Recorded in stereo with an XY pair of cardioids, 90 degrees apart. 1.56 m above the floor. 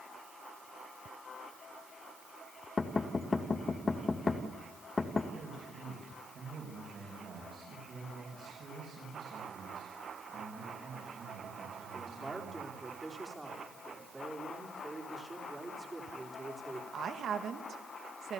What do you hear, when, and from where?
2.8 s knocking: 35° left, 2.0 m
5.3 s a man speaking: 60° right, 7.5 m
11.9 s a man speaking: 15° right, 4 m
16.9 s a woman speaking: 65° right, 1.8 m